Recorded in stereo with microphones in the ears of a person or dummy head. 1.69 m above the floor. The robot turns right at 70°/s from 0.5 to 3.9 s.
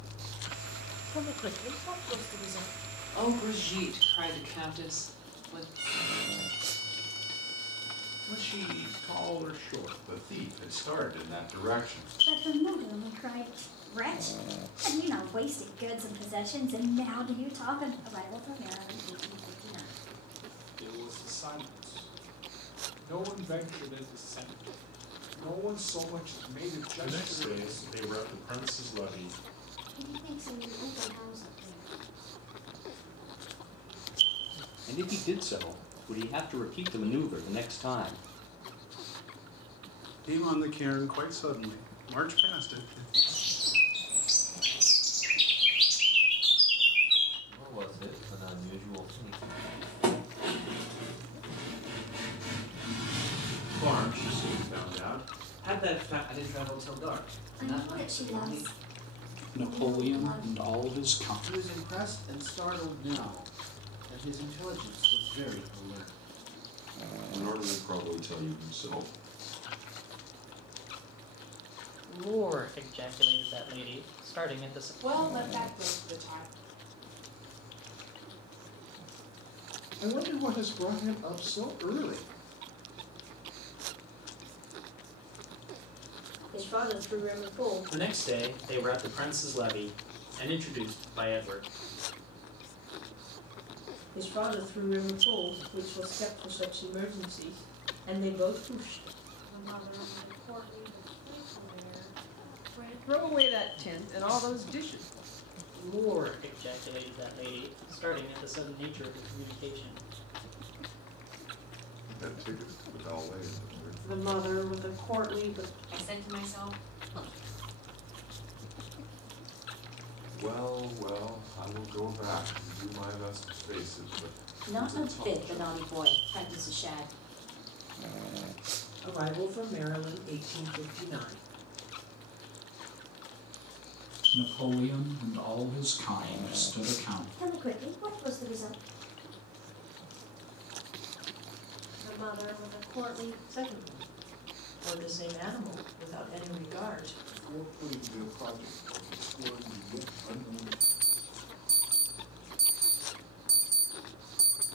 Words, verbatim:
Oh, Brigitte, cried the Countess. What? What's she tall or short? The thief had started in that direction. But the nobleman cried, "Wretch, have you not wasted goods and possessions, and now do you talk of arrival from Maryland in eighteen fifty-nine? There was a silence. No one ventured at the center. No one so much as made a gesture. The next day, they were at the premises levee. What do you think's in the open house up there? And if he did so, would he have to repeat the maneuver the next time? Came on the cairn quite suddenly. Marched past it. What was it? An unusual thing. Farm, she soon found out. Had that fact I didn't travel till dark. I know that she loves Napoleon and all of his company. He was impressed and startled now that his intelligence was very alert. Uh, Norden will probably tell you himself. Lord, ejaculated that lady, starting at the... Well, let that go for the time. I wonder what has brought him up so early. His father's threw him a full. The next day, they were at the Prince's levee and introduced by Edward. His father threw him a pole, which was kept for such emergencies, and they both pushed. The mother and the courtly there. Throw away that tent and all those dishes. Lord, ejaculated that lady, starting at the sudden nature of the communication. That ticket to the ballet. The mother with a courtly but... I said to myself, well, well, I will go back and do my best to face it, but... Not a bit, the naughty boy, cried Missus Shagg. Arrival from Maryland, eighteen fifty-nine. Napoleon and all his kind stood account. Tell me quickly, what was the result? The mother with a courtly second, or the same animal without any regard. Fourthly, the project of exploring the yet unknown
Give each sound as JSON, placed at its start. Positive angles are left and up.
{"t": 1.1, "sound": "a woman speaking", "azimuth_deg": 140, "distance_m": 0.5}
{"t": 3.1, "sound": "a woman speaking", "azimuth_deg": 135, "distance_m": 1.6}
{"t": 5.7, "sound": "a violin", "side_deg": -40, "distance_m": 3.0}
{"t": 8.3, "sound": "a man speaking", "side_deg": 55, "distance_m": 0.8}
{"t": 10.1, "sound": "a man speaking", "side_deg": -30, "distance_m": 3.0}
{"t": 12.3, "sound": "a woman speaking", "side_deg": -20, "distance_m": 1.5}
{"t": 18.0, "sound": "a woman speaking", "side_deg": -15, "distance_m": 3.0}
{"t": 20.8, "sound": "a man speaking", "side_deg": -20, "distance_m": 1.6}
{"t": 27.0, "sound": "a man speaking", "side_deg": -20, "distance_m": 3.0}
{"t": 30.0, "sound": "a woman speaking", "side_deg": 10, "distance_m": 1.6}
{"t": 34.9, "sound": "a man speaking", "side_deg": 35, "distance_m": 0.6}
{"t": 40.3, "sound": "a man speaking", "side_deg": 70, "distance_m": 0.9}
{"t": 43.1, "sound": "a bird", "side_deg": -5, "distance_m": 0.8}
{"t": 47.5, "sound": "a man speaking", "side_deg": -20, "distance_m": 0.7}
{"t": 49.4, "sound": "cutlery clinking", "side_deg": -10, "distance_m": 1.1}
{"t": 53.8, "sound": "a man speaking", "side_deg": -25, "distance_m": 2.5}
{"t": 56.3, "sound": "a man speaking", "side_deg": 5, "distance_m": 1.5}
{"t": 57.6, "sound": "a woman speaking", "side_deg": -30, "distance_m": 3.0}
{"t": 59.5, "sound": "a man speaking", "side_deg": 40, "distance_m": 0.9}
{"t": 61.4, "sound": "a man speaking", "side_deg": -45, "distance_m": 2.5}
{"t": 67.3, "sound": "a man speaking", "side_deg": -50, "distance_m": 0.7}
{"t": 72.1, "sound": "a man speaking", "side_deg": 5, "distance_m": 0.8}
{"t": 75.0, "sound": "a woman speaking", "side_deg": -45, "distance_m": 1.3}
{"t": 80.0, "sound": "a man speaking", "side_deg": 50, "distance_m": 1.0}
{"t": 86.5, "sound": "a woman speaking", "side_deg": -30, "distance_m": 3.0}
{"t": 87.9, "sound": "a man speaking", "side_deg": -25, "distance_m": 2.5}
{"t": 94.2, "sound": "a woman speaking", "side_deg": -45, "distance_m": 2.5}
{"t": 99.5, "sound": "a woman speaking", "side_deg": -45, "distance_m": 1.2}
{"t": 103.1, "sound": "a woman speaking", "side_deg": 55, "distance_m": 0.8}
{"t": 105.7, "sound": "a man speaking", "side_deg": -45, "distance_m": 3.0}
{"t": 112.1, "sound": "a man speaking", "side_deg": 5, "distance_m": 0.7}
{"t": 114.0, "sound": "a woman speaking", "side_deg": -20, "distance_m": 0.8}
{"t": 115.9, "sound": "a woman speaking", "side_deg": -10, "distance_m": 2.0}
{"t": 120.3, "sound": "a man speaking", "side_deg": -25, "distance_m": 1.7}
{"t": 124.7, "sound": "a woman speaking", "side_deg": -15, "distance_m": 1.6}
{"t": 129.0, "sound": "a woman speaking", "side_deg": -40, "distance_m": 1.8}
{"t": 134.3, "sound": "a man speaking", "side_deg": -20, "distance_m": 3.0}
{"t": 137.4, "sound": "a woman speaking", "side_deg": -25, "distance_m": 1.3}
{"t": 142.0, "sound": "a woman speaking", "side_deg": -35, "distance_m": 1.9}
{"t": 143.5, "sound": "a woman speaking", "side_deg": -10, "distance_m": 2.0}
{"t": 147.3, "sound": "a man speaking", "side_deg": -30, "distance_m": 1.8}
{"t": 150.8, "sound": "an alarm", "side_deg": -15, "distance_m": 2.5}